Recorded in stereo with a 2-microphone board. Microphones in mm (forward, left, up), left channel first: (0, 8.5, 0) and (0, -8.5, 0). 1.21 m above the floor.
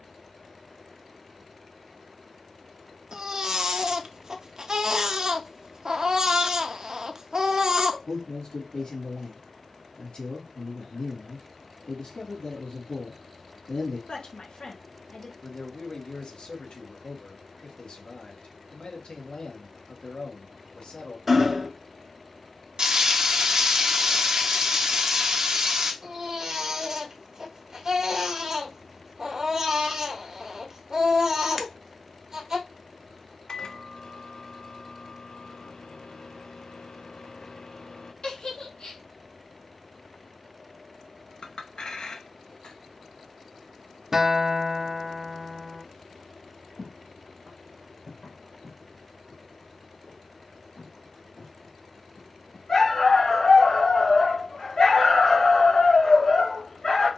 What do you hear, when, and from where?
3.1 s a baby crying: 45° right (ahead or behind), 0.6 m
8.1 s a man speaking: 80° left, 3 m
14.1 s a woman speaking: 75° left (ahead or behind), 1.2 m
15.4 s a man speaking: 80° left, 1.4 m
21.3 s hammering: 15° right (ahead or behind), 1.8 m
22.8 s frying: 55° right (ahead or behind), 1.3 m
26.0 s a baby crying: 40° right (ahead or behind), 1.5 m
31.6 s breaking glass: 15° right (ahead or behind), 0.9 m
33.5 s a microwave: 60° left (ahead or behind), 0.6 m
38.2 s a giggle: 70° left (ahead or behind), 1.4 m
41.4 s a clink: 60° left (ahead or behind), 0.7 m
44.1 s a guitar: 25° right (ahead or behind), 0.7 m
46.8 s footsteps: 5° right (ahead or behind), 1.9 m; by 52.6 s 70° left (ahead or behind), 3.5 m
52.7 s a dog barking: 55° left (ahead or behind), 3 m